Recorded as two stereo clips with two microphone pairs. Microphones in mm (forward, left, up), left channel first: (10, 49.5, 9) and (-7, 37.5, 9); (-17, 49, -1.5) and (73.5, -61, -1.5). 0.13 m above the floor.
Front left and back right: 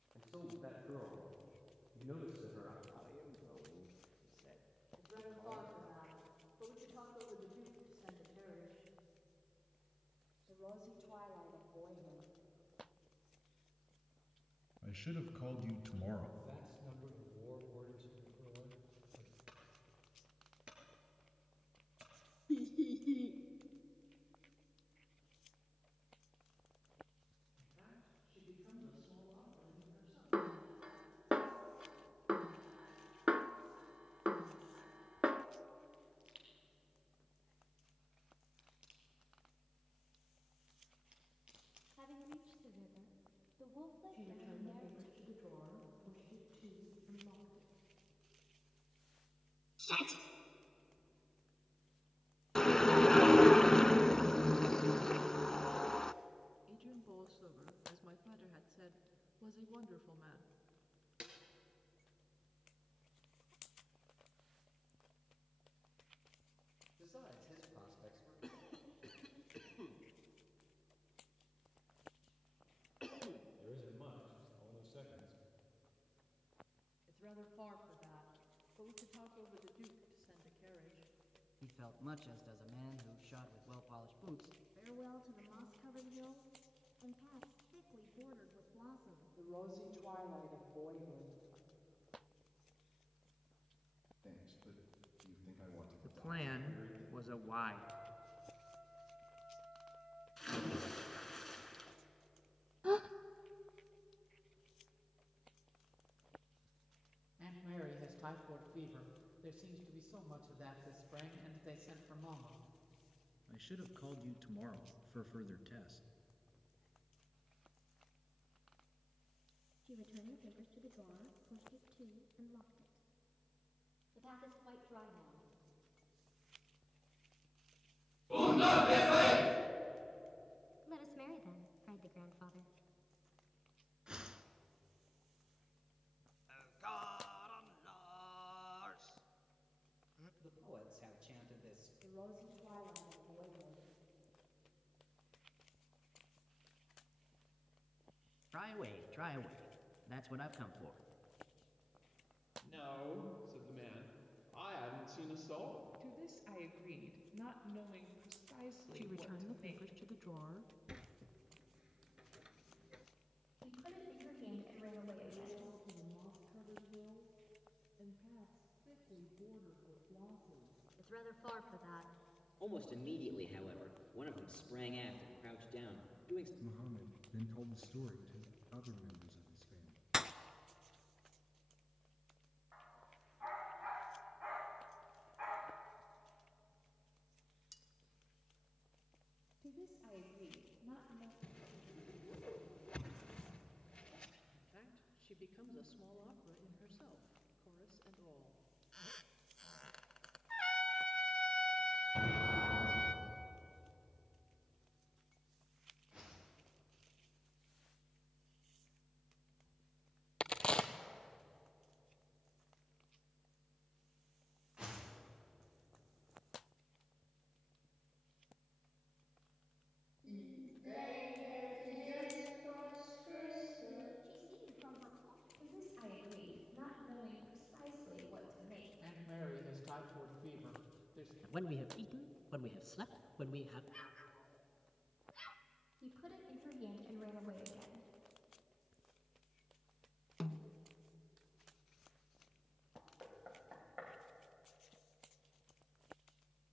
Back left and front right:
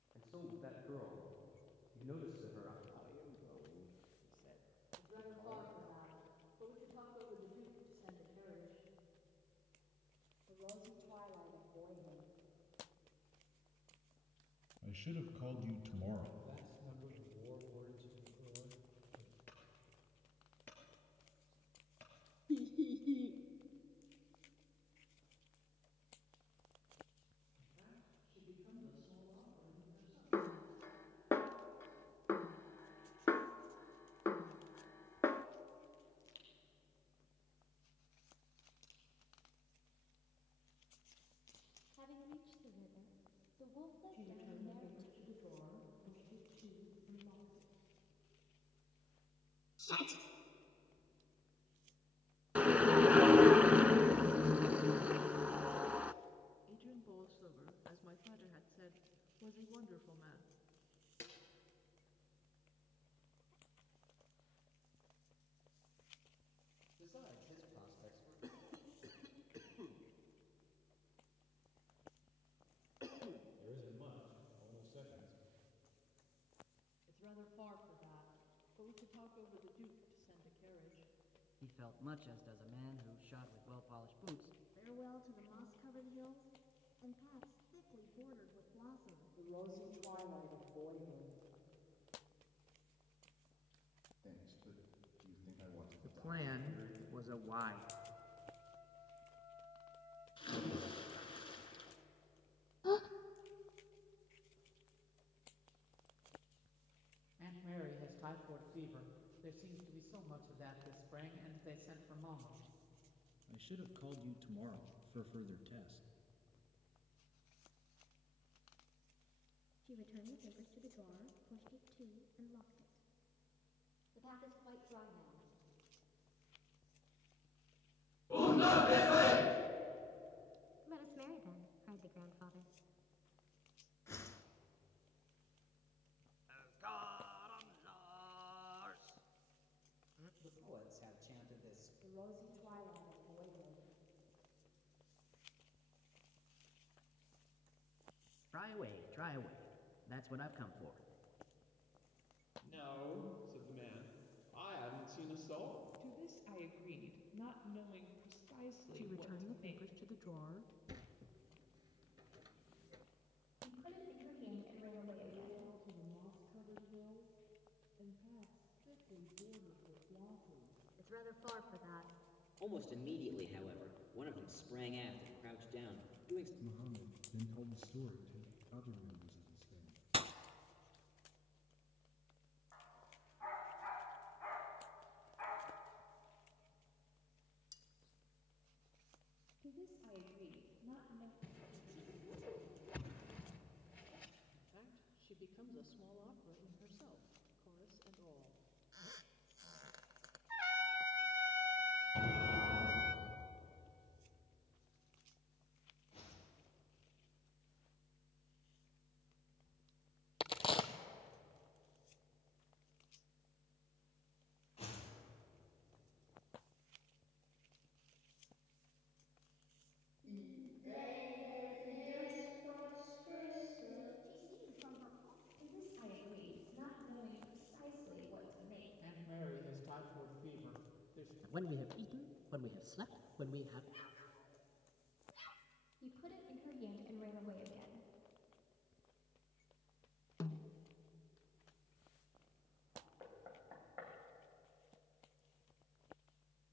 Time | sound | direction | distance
0.1 | a man speaking | 145° right | 6 m
2.8 | a man speaking | 135° left | 3 m
5.0 | a woman speaking | 95° right | 5 m
10.5 | a woman speaking | 105° right | 5.5 m
14.8 | a man speaking | 45° right | 2 m
16.4 | a man speaking | 90° right | 4.5 m
19.5 | a clunk | 155° right | 3 m
22.5 | laughter | 20° right | 1.5 m
27.6 | a woman speaking | 105° right | 9.5 m
30.3 | a snare drum | 160° right | 0.5 m
35.9 | a pop | 165° right | 3 m
42.0 | a woman speaking | straight behind | 3.5 m
44.1 | a woman speaking | 170° left | 8 m
49.8 | a shout | 100° left | 1.3 m
52.5 | a whoosh | 15° left | 0.6 m
56.7 | a woman speaking | 160° right | 1.6 m
61.2 | a snare drum | 160° right | 3 m
67.0 | a man speaking | 175° left | 5.5 m
68.4 | a cough | 5° right | 1.9 m
73.6 | a man speaking | 90° right | 4 m
77.1 | a woman speaking | 150° left | 2.5 m
81.6 | a man speaking | 105° right | 1.2 m
84.8 | a woman speaking | 175° left | 1.8 m
89.4 | a woman speaking | 150° left | 6 m
94.2 | a man speaking | 110° right | 6 m
96.0 | a man speaking | 20° right | 1.2 m
97.8 | a trumpet | 100° right | 6 m
100.4 | a splash | 115° left | 1.8 m
102.8 | a gasp | 175° right | 0.9 m
107.4 | a man speaking | 130° right | 4.5 m
113.5 | a man speaking | 65° right | 1.5 m
119.8 | a woman speaking | 145° right | 1.6 m
124.2 | a woman speaking | 170° right | 5 m
128.3 | a shout | 135° left | 1.0 m
130.9 | a woman speaking | 5° right | 1.2 m
134.1 | a whoosh | 165° right | 0.9 m
136.5 | singing | 5° right | 0.8 m
140.4 | a man speaking | 115° right | 3.5 m
142.0 | a woman speaking | 125° right | 7.5 m
148.5 | a man speaking | 145° left | 1.1 m
152.6 | a man speaking | 135° left | 4 m
156.0 | a woman speaking | 160° left | 3 m
158.9 | a woman speaking | 125° left | 1.1 m
160.9 | a sliding door | 105° right | 0.7 m
163.6 | a woman speaking | 100° right | 9 m
165.2 | a woman speaking | 105° right | 3 m
171.0 | a woman speaking | straight ahead | 2.0 m
172.6 | a man speaking | 60° left | 3 m
176.6 | a man speaking | 130° left | 2 m
180.1 | a pop | 80° right | 0.5 m
182.7 | a dog barking | 155° right | 6.5 m
187.7 | cutlery clinking | 60° right | 0.9 m
189.6 | a woman speaking | 90° right | 3 m
191.4 | a whoosh | 50° left | 2.5 m
194.5 | a woman speaking | 80° left | 2.5 m
198.9 | a squeak | 5° right | 0.7 m
200.5 | a trumpet | 20° left | 1.8 m
202.2 | an explosion | 160° left | 3 m
206.1 | a whoosh | 175° left | 4 m
210.4 | a crack | 75° left | 1.1 m
214.8 | a whoosh | 175° left | 4.5 m
220.2 | singing | 90° right | 8.5 m
224.2 | a woman speaking | 115° right | 6 m
225.6 | a woman speaking | 155° left | 7.5 m
229.0 | a man speaking | 160° left | 5.5 m
231.4 | a man speaking | 35° right | 1.1 m
233.9 | an explosion | 80° left | 1.0 m
236.0 | a woman speaking | straight behind | 5.5 m
240.4 | a snare drum | 120° left | 1.0 m
242.9 | knocking | 120° right | 5.5 m